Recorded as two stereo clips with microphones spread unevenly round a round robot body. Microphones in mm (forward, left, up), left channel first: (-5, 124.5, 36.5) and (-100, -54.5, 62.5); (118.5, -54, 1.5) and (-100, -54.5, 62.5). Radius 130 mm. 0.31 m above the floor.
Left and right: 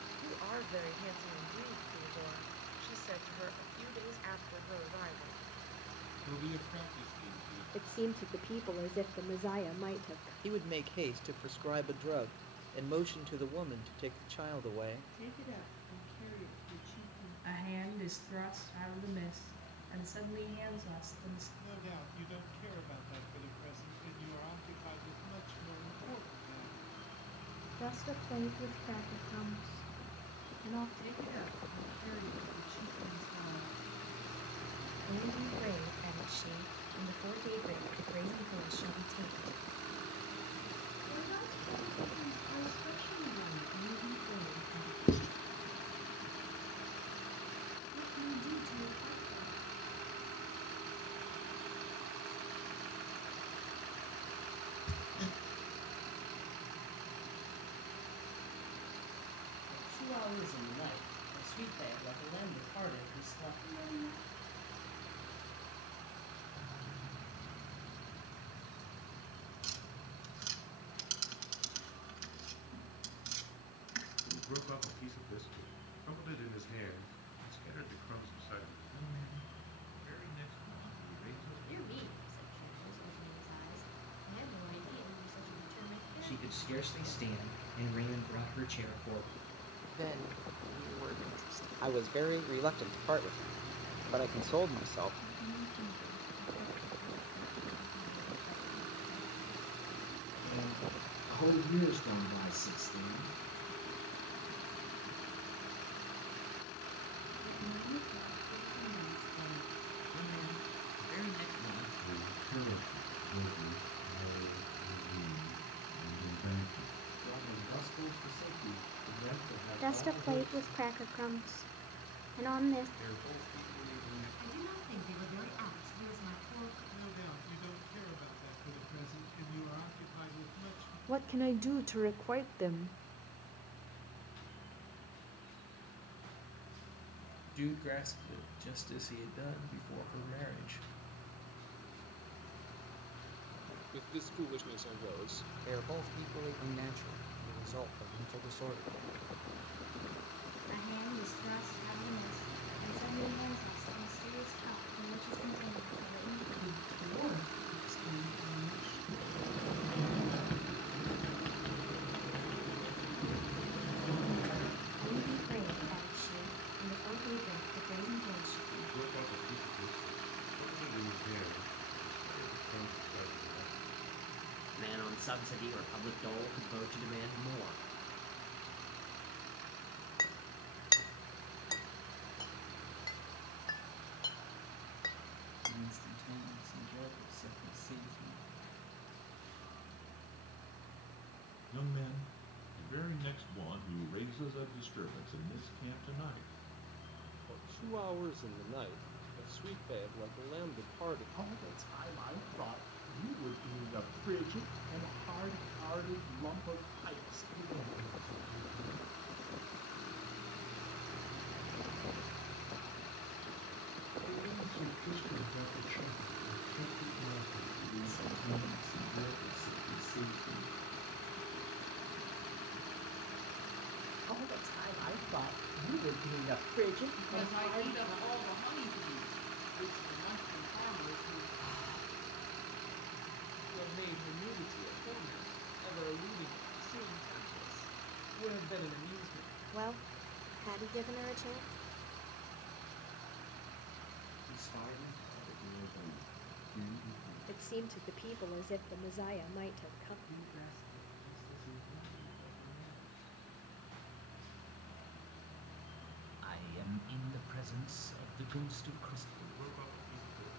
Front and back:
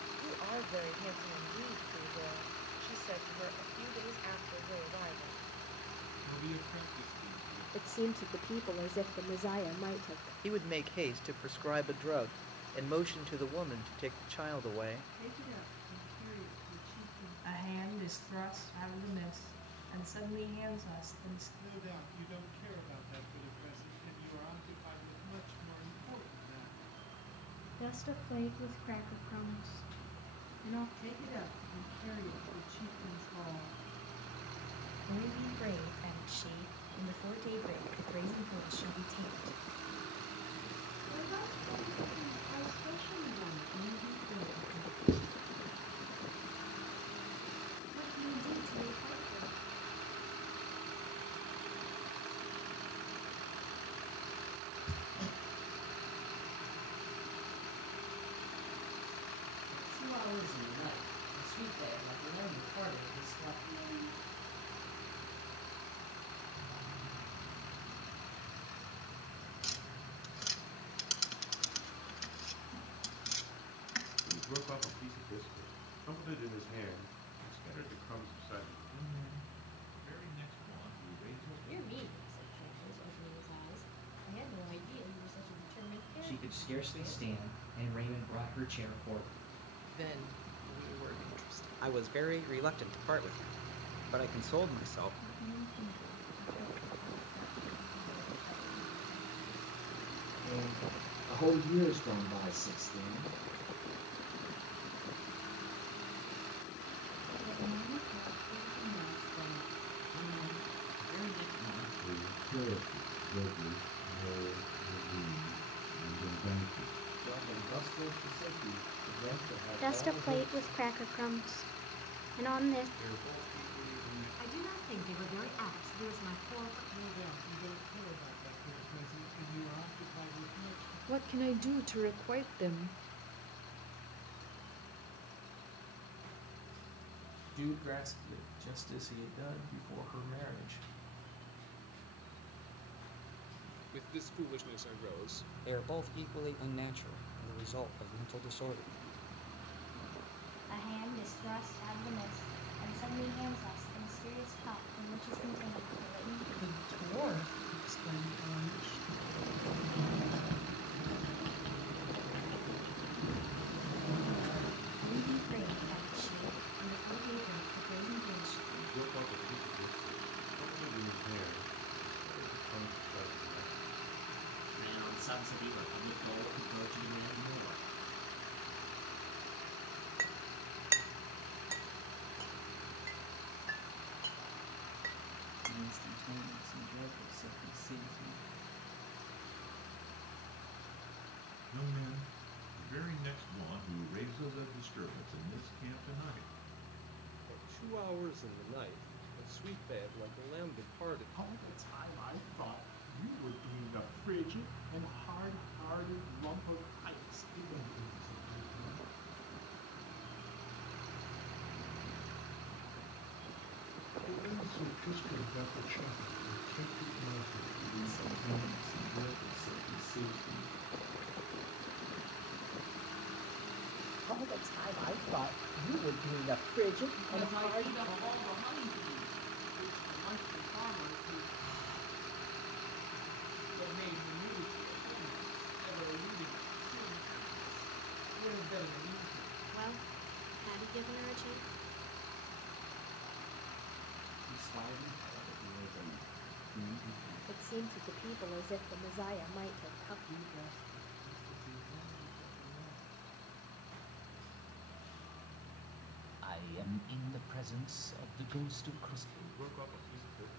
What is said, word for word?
"You are very handsome indeed, Theodora," she said to her a few days after her arrival. "Sylvia, practice me, please." It seemed to the people as if the Messiah might have come. He would make haste to prescribe a drug and motion to the woman to take the child away. "Take it up and carry it to the chief priest." A hand is thrust out of the mist and suddenly hands us the Messiah. "No doubt you don't care about that for the present, and you are occupied with much more important matters." Just a plate with cracker crumbs, and I'll take it up and carry it to the chieftain's hall. "Only be brave," added she, "and before daybreak the brazen bulls shall be tamed." "What about sacrificing our special lamb on the weekday?" asked Esther. "What can we do to make up for it?" Two hours in the night, and Sweetbay, like a lamb departed, has slept no more. He broke off a piece of biscuit, crumpled it in his hand, and scattered the crumbs beside him. Mm-hmm. The very next dawn, he arranged his... "Dear me," said Charles, opening his eyes. "I had no idea you were such a determined character." She could scarcely stand, and Raymond brought her chair forward. Then we were interested. I was very reluctant to part with him, but I consoled myself. Tapping the fingers of the footpath that showed the way showed his attention. "And a whole year's gone by since then. At nine o'clock it was announced that..." And then, the very next month... "A prelate, judges, mayor, reveries, and embankment. From the gospel forsaking, it meant to have just a plate with cracker crumbs. And on this..." "They are both equally romantic." "I do not think they were very apt. There is my poor..." "No doubt you don't care about that for the present, and you are occupied with much..." "What can I do to requite them?" Jude grasped it, just as he had done before her marriage. "With this foolishness I rose." "They are both equally unnatural, and the result of mental disorder." A hand is thrust out of the mist, and suddenly hands us the mysterious cup in which is contained the latent..." "A dwarf!" exclaimed Blanche. "Only be brave," added she, "and before daybreak the brazen bulls shall..." He broke off a piece of biscuit, crumpled it in his hand, and scattered the crumbs beside him and left it. "A man on subsidy or public dole could vote to demand more." An instantaneous and dreadful sickness seized me. "Young men, the very next one who raises a disturbance in this camp tonight..." "For two hours in the night, and Sweetbay, like a lamb departed..." "All the time I thought you would be a frigid and hard-hearted lump of ice." "You don't think so, Lieutenant." "The nuns of Tristram about the chapel are kept at my home." An instantaneous and dreadful sickness seized me. "All the time I thought you were being a frigid because and hard... Because I eat up all the honeybees, which the western farmers who... who have made her nudity a torment, ever eluding the pursuing temptress, would have been an amusement." Well, had he given her a chance? The starving help were gone. Then he came. It seemed to the people as if the Messiah might have come. He addressed her just as he had before her marriage. "I am in the presence of the ghost of Christmas." He broke off a piece of biscuit.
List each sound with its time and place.
0.2 s a woman speaking: 120° right, 1.7 m
6.2 s a man speaking: 175° right, 4.5 m
7.7 s a woman speaking: straight ahead, 1.1 m
10.4 s a man speaking: 70° right, 0.9 m
15.1 s a woman speaking: 115° left, 6 m
17.4 s a woman speaking: 160° right, 5 m
21.6 s a man speaking: 110° left, 3.5 m
27.8 s a woman speaking: 5° right, 2.0 m
31.0 s a woman speaking: 75° left, 4.5 m
35.1 s a woman speaking: 150° right, 2.5 m
41.1 s a woman speaking: 105° left, 4.5 m
43.7 s a woman speaking: 115° left, 6 m
45.1 s writing: 115° left, 1.2 m
47.9 s a woman speaking: 155° right, 4.5 m
54.9 s hammering: 85° left, 2.5 m
59.7 s a man speaking: 115° left, 7 m
63.6 s a child speaking: 150° left, 3.5 m
66.6 s footsteps: 155° left, 3 m; by 70.6 s 90° left, 5 m
69.6 s tapping: 85° right, 3 m
74.3 s a man speaking: 80° left, 4 m
78.9 s a man speaking: 90° left, 5.5 m
81.7 s a woman speaking: 55° left, 2.5 m
86.2 s a man speaking: 95° left, 7.5 m
89.9 s a woman speaking: 170° left, 1.3 m
91.8 s a man speaking: 175° left, 1.0 m
95.2 s a woman speaking: 35° left, 2.5 m
100.4 s a man speaking: 75° left, 10 m
107.4 s a woman speaking: 80° left, 6.5 m
110.1 s a man speaking: 100° left, 4 m
112.0 s a man speaking: 55° left, 7.5 m
117.2 s a man speaking: 70° left, 8.5 m
119.8 s a woman speaking: 40° right, 1.0 m
123.0 s a man speaking: 35° left, 3 m
124.4 s a woman speaking: 75° right, 4 m
126.9 s a man speaking: 60° left, 3 m
131.1 s a woman speaking: 165° left, 0.9 m
137.6 s a man speaking: 100° left, 2.5 m
143.9 s a man speaking: 165° right, 1.0 m
145.7 s a man speaking: 45° right, 1.4 m
150.7 s a woman speaking: 80° left, 3 m
156.6 s a woman speaking: 85° right, 4 m
159.1 s a sliding door: 145° left, 4.5 m
165.0 s a woman speaking: 160° left, 4.5 m
168.7 s a man speaking: 95° left, 6.5 m
174.8 s a man speaking: 145° left, 4.5 m
180.2 s a clink: 80° left, 0.5 m
185.7 s a man speaking: 125° right, 3 m
191.7 s a man speaking: 125° left, 5 m
197.5 s a man speaking: 165° right, 1.0 m
201.3 s a man speaking: 170° left, 4 m
207.5 s a man speaking: 100° left, 5.5 m
214.3 s a man speaking: 35° left, 3 m
217.8 s a man speaking: 55° left, 5 m
224.3 s a man speaking: 95° right, 2 m
227.2 s a woman speaking: 105° left, 4.5 m
231.6 s breathing: 145° left, 4.5 m
233.7 s a woman speaking: 135° left, 4.5 m
239.7 s a woman speaking: 165° left, 1.2 m
244.5 s a man speaking: 105° left, 7.5 m
247.5 s a woman speaking: 60° left, 1.2 m
250.3 s a man speaking: 70° left, 3 m
256.4 s a man speaking: 100° right, 3 m
259.4 s a man speaking: 105° right, 3.5 m